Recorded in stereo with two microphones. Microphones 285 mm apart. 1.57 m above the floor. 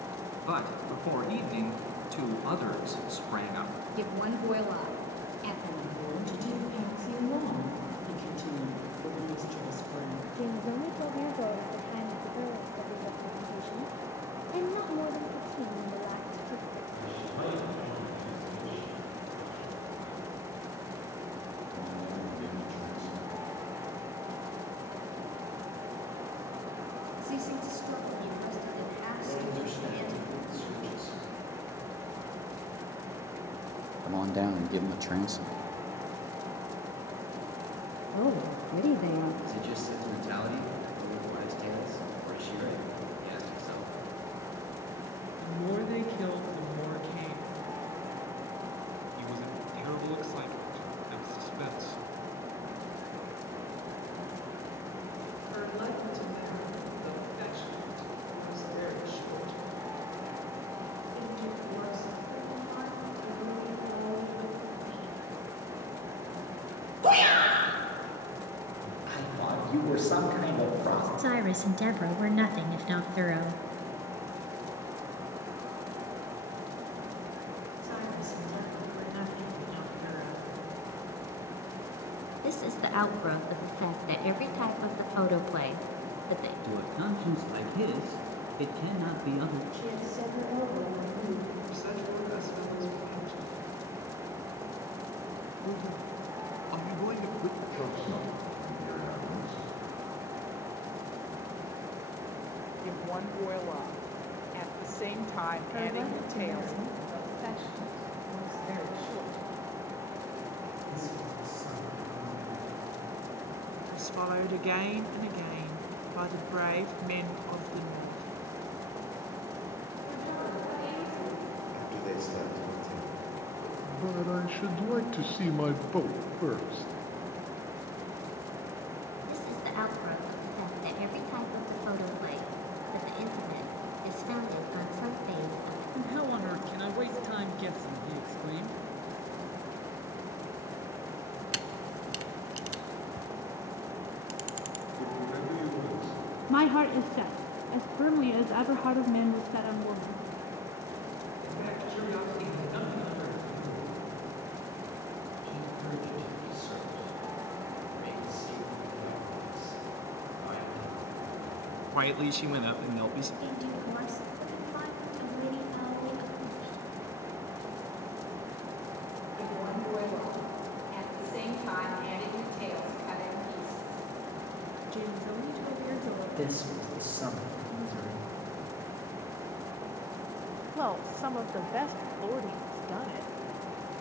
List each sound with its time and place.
0.4 s a man speaking: 75° left (ahead or behind), 2 m
4.0 s a woman speaking: 60° right (ahead or behind), 2 m
5.6 s a woman speaking: 25° left (ahead or behind), 4 m
10.3 s a woman speaking: 25° left (ahead or behind), 0.7 m
16.9 s a man speaking: 55° left (ahead or behind), 7 m
21.7 s a man speaking: 25° left (ahead or behind), 5 m
27.2 s a woman speaking: 80° right, 3 m
29.2 s a man speaking: 30° left (ahead or behind), 9 m
34.0 s a man speaking: 10° right (ahead or behind), 0.9 m
38.1 s a woman speaking: 75° left (ahead or behind), 0.9 m
39.4 s a man speaking: 65° right (ahead or behind), 3.5 m
45.4 s a woman speaking: 40° left (ahead or behind), 2.5 m
49.2 s a man speaking: 85° right, 1.2 m
55.5 s a woman speaking: 70° left (ahead or behind), 4.5 m
61.1 s a woman speaking: 55° right (ahead or behind), 4.5 m
67.0 s a shout: 30° right (ahead or behind), 2.5 m
68.8 s a man speaking: 40° left (ahead or behind), 3.5 m
71.2 s a woman speaking: 40° right (ahead or behind), 0.9 m
77.8 s a woman speaking: 85° right, 4.5 m
82.4 s a woman speaking: 75° left (ahead or behind), 1.2 m
86.6 s a man speaking: 70° right (ahead or behind), 0.9 m
89.7 s a woman speaking: 25° right (ahead or behind), 6 m
91.7 s a woman speaking: 85° right, 4 m
95.6 s a man speaking: 75° left (ahead or behind), 1.3 m
97.6 s a man speaking: 15° left (ahead or behind), 2.5 m
102.8 s a woman speaking: 10° left (ahead or behind), 0.9 m
105.7 s a woman speaking: 5° right (ahead or behind), 2 m
110.8 s a man speaking: 85° right, 7.5 m
113.9 s a woman speaking: 75° right (ahead or behind), 0.6 m
120.0 s a woman speaking: 35° left (ahead or behind), 5.5 m
121.7 s a man speaking: 30° left (ahead or behind), 4.5 m
123.8 s a man speaking: 5° left (ahead or behind), 1.3 m
129.3 s a woman speaking: 75° right (ahead or behind), 2.5 m
135.9 s a man speaking: 45° right (ahead or behind), 1.0 m
141.5 s a camera shutter: 55° right (ahead or behind), 0.7 m
144.9 s a man speaking: 60° left (ahead or behind), 4.5 m
146.5 s a woman speaking: 70° left (ahead or behind), 0.6 m
151.4 s a man speaking: 80° left, 7.5 m
155.4 s a man speaking: 60° left (ahead or behind), 7.5 m
161.9 s a man speaking: 75° right (ahead or behind), 0.8 m
163.4 s a woman speaking: 50° right (ahead or behind), 2 m
169.4 s a woman speaking: 5° left (ahead or behind), 7.5 m
174.9 s a woman speaking: 45° right (ahead or behind), 2.5 m
176.4 s a man speaking: 5° right (ahead or behind), 2.5 m
180.8 s a woman speaking: 5° right (ahead or behind), 0.7 m